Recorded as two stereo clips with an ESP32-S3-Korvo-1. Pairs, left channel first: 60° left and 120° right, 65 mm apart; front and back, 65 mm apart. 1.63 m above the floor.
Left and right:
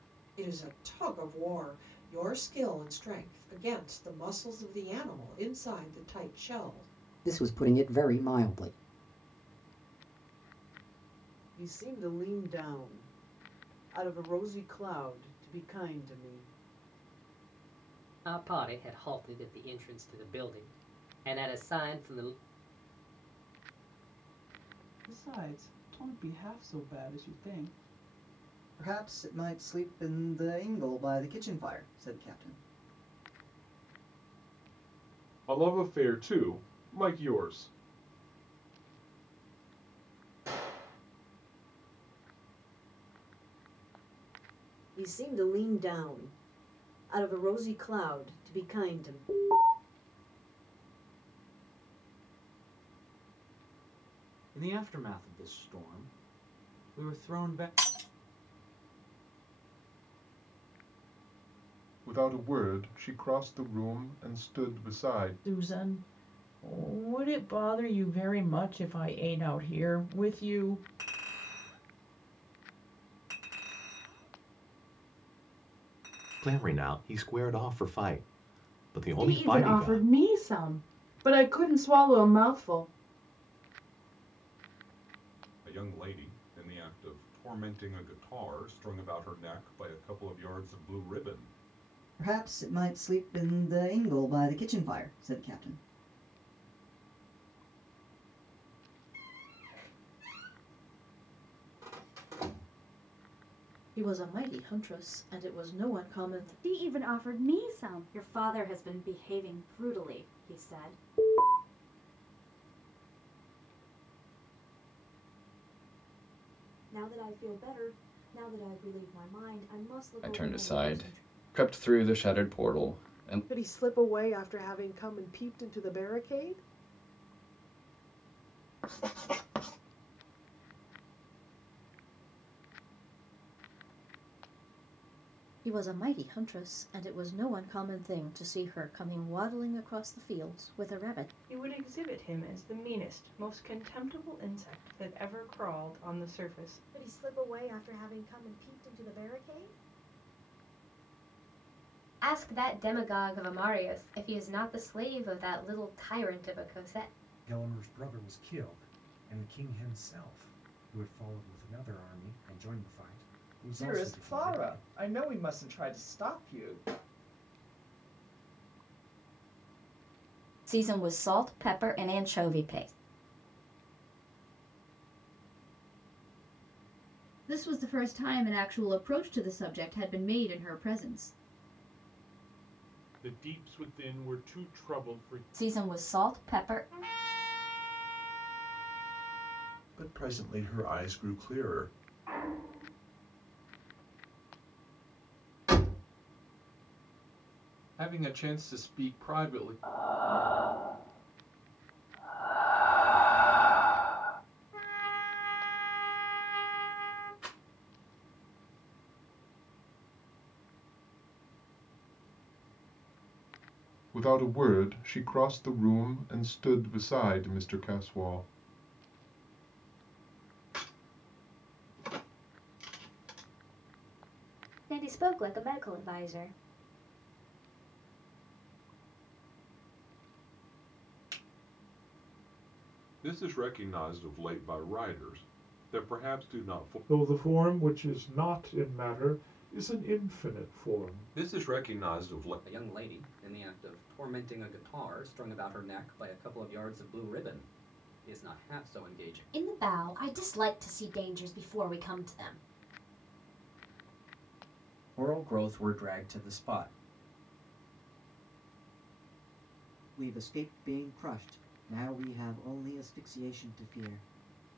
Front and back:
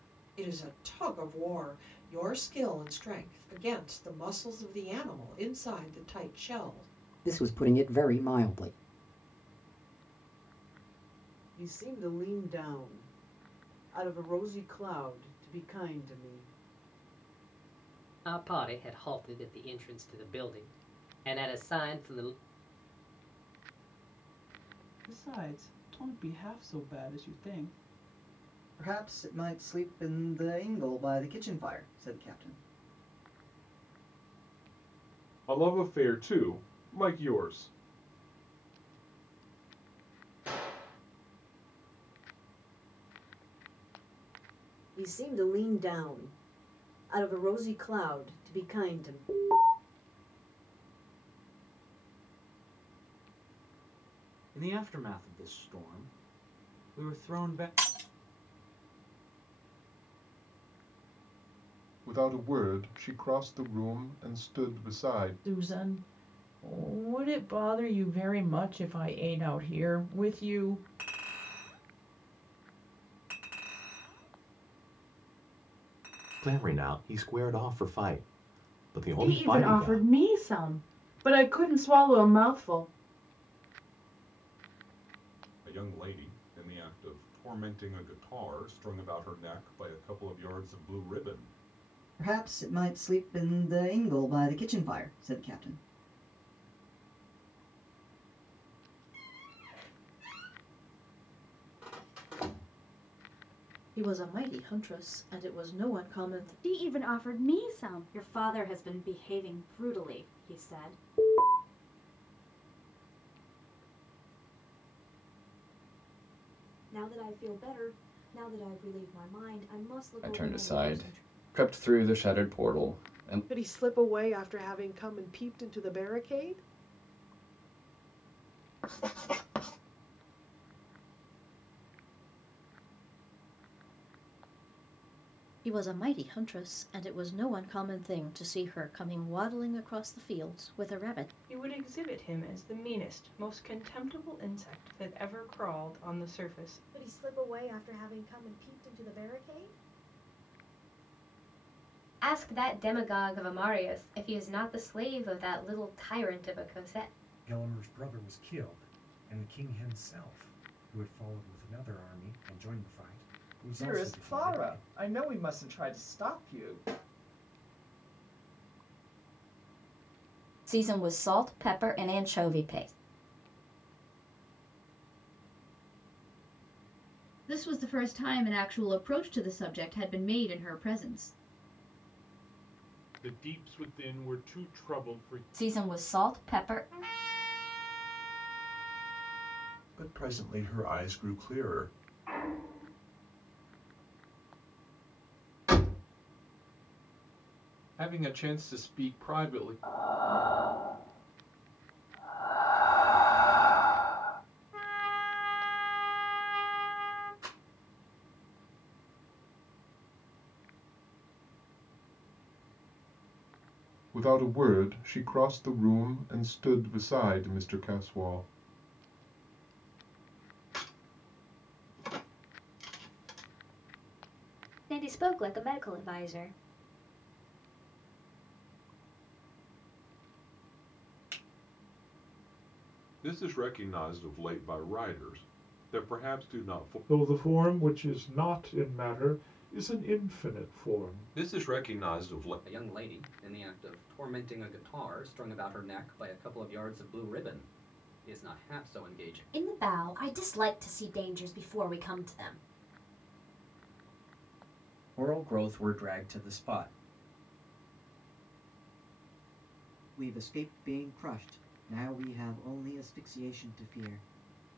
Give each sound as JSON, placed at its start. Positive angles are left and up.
{"t": 0.4, "sound": "a woman speaking", "azimuth_deg": -105, "distance_m": 2.0}
{"t": 7.2, "sound": "a man speaking", "azimuth_deg": 40, "distance_m": 0.5}
{"t": 11.6, "sound": "a woman speaking", "azimuth_deg": -130, "distance_m": 1.9}
{"t": 18.2, "sound": "a man speaking", "azimuth_deg": -80, "distance_m": 0.6}
{"t": 25.1, "sound": "a woman speaking", "azimuth_deg": -95, "distance_m": 1.4}
{"t": 28.8, "sound": "a man speaking", "azimuth_deg": -120, "distance_m": 1.7}
{"t": 35.5, "sound": "a man speaking", "azimuth_deg": -50, "distance_m": 0.6}
{"t": 40.5, "sound": "a gunshot", "azimuth_deg": -120, "distance_m": 1.0}
{"t": 45.0, "sound": "a woman speaking", "azimuth_deg": -145, "distance_m": 1.5}
{"t": 49.3, "sound": "an alarm", "azimuth_deg": -100, "distance_m": 1.0}
{"t": 54.5, "sound": "a man speaking", "azimuth_deg": -140, "distance_m": 0.9}
{"t": 57.8, "sound": "breaking glass", "azimuth_deg": -140, "distance_m": 1.4}
{"t": 62.1, "sound": "a man speaking", "azimuth_deg": -170, "distance_m": 0.9}
{"t": 65.5, "sound": "a woman speaking", "azimuth_deg": 115, "distance_m": 0.7}
{"t": 71.0, "sound": "a clink", "azimuth_deg": -125, "distance_m": 1.8}
{"t": 76.4, "sound": "a man speaking", "azimuth_deg": 155, "distance_m": 0.7}
{"t": 79.2, "sound": "a woman speaking", "azimuth_deg": -120, "distance_m": 1.4}
{"t": 85.7, "sound": "a man speaking", "azimuth_deg": -170, "distance_m": 1.3}
{"t": 92.2, "sound": "a man speaking", "azimuth_deg": -120, "distance_m": 1.5}
{"t": 99.1, "sound": "a squeak", "azimuth_deg": -110, "distance_m": 2.5}
{"t": 104.0, "sound": "a woman speaking", "azimuth_deg": -145, "distance_m": 1.3}
{"t": 106.6, "sound": "a woman speaking", "azimuth_deg": -75, "distance_m": 0.6}
{"t": 108.1, "sound": "a woman speaking", "azimuth_deg": -65, "distance_m": 1.3}
{"t": 111.2, "sound": "an alarm", "azimuth_deg": 25, "distance_m": 0.6}
{"t": 116.9, "sound": "a woman speaking", "azimuth_deg": -95, "distance_m": 1.4}
{"t": 120.2, "sound": "a man speaking", "azimuth_deg": 140, "distance_m": 0.8}
{"t": 123.5, "sound": "a woman speaking", "azimuth_deg": 95, "distance_m": 0.5}
{"t": 128.8, "sound": "writing", "azimuth_deg": 25, "distance_m": 0.5}
{"t": 135.7, "sound": "a woman speaking", "azimuth_deg": -90, "distance_m": 0.5}
{"t": 141.5, "sound": "a woman speaking", "azimuth_deg": -85, "distance_m": 1.4}
{"t": 146.9, "sound": "a woman speaking", "azimuth_deg": -155, "distance_m": 1.2}
{"t": 152.2, "sound": "a woman speaking", "azimuth_deg": -100, "distance_m": 2.0}
{"t": 157.5, "sound": "a man speaking", "azimuth_deg": -130, "distance_m": 2.5}
{"t": 163.8, "sound": "a woman speaking", "azimuth_deg": -145, "distance_m": 1.7}
{"t": 166.9, "sound": "a snare drum", "azimuth_deg": -160, "distance_m": 1.4}
{"t": 170.7, "sound": "a woman speaking", "azimuth_deg": -150, "distance_m": 0.7}
{"t": 177.5, "sound": "a woman speaking", "azimuth_deg": -80, "distance_m": 1.9}
{"t": 183.2, "sound": "a man speaking", "azimuth_deg": -70, "distance_m": 0.8}
{"t": 185.5, "sound": "a woman speaking", "azimuth_deg": -90, "distance_m": 2.5}
{"t": 186.9, "sound": "a trumpet", "azimuth_deg": -125, "distance_m": 1.5}
{"t": 190.0, "sound": "a man speaking", "azimuth_deg": -130, "distance_m": 2.0}
{"t": 192.3, "sound": "a clunk", "azimuth_deg": -95, "distance_m": 1.6}
{"t": 195.7, "sound": "a door slam", "azimuth_deg": -145, "distance_m": 1.8}
{"t": 198.0, "sound": "a man speaking", "azimuth_deg": -130, "distance_m": 1.6}
{"t": 199.8, "sound": "breathing", "azimuth_deg": 0, "distance_m": 0.5}
{"t": 204.7, "sound": "a trumpet", "azimuth_deg": 100, "distance_m": 0.6}
{"t": 207.4, "sound": "a rattle", "azimuth_deg": 165, "distance_m": 1.2}
{"t": 214.1, "sound": "a man speaking", "azimuth_deg": 135, "distance_m": 1.0}
{"t": 220.7, "sound": "a crack", "azimuth_deg": -95, "distance_m": 1.1}
{"t": 224.9, "sound": "a woman speaking", "azimuth_deg": -90, "distance_m": 1.0}
{"t": 231.3, "sound": "a finger snap", "azimuth_deg": -130, "distance_m": 1.4}
{"t": 233.2, "sound": "a man speaking", "azimuth_deg": -75, "distance_m": 0.8}
{"t": 237.1, "sound": "a man speaking", "azimuth_deg": -100, "distance_m": 1.4}
{"t": 241.3, "sound": "a man speaking", "azimuth_deg": -80, "distance_m": 1.3}
{"t": 242.7, "sound": "a man speaking", "azimuth_deg": -110, "distance_m": 1.2}
{"t": 249.5, "sound": "a woman speaking", "azimuth_deg": -130, "distance_m": 2.5}
{"t": 255.2, "sound": "a man speaking", "azimuth_deg": -135, "distance_m": 1.3}
{"t": 260.2, "sound": "a man speaking", "azimuth_deg": -135, "distance_m": 2.0}